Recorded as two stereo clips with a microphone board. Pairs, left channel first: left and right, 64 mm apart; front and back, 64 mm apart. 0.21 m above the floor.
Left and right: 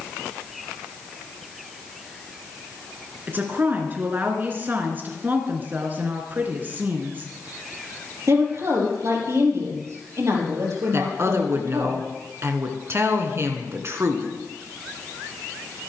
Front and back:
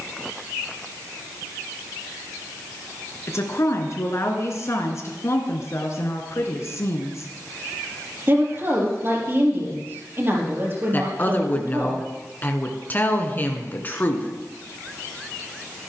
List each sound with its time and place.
3.3 s a woman speaking: 35° right, 2.5 m
8.3 s a woman speaking: 130° right, 5.5 m
10.9 s a woman speaking: 55° right, 2 m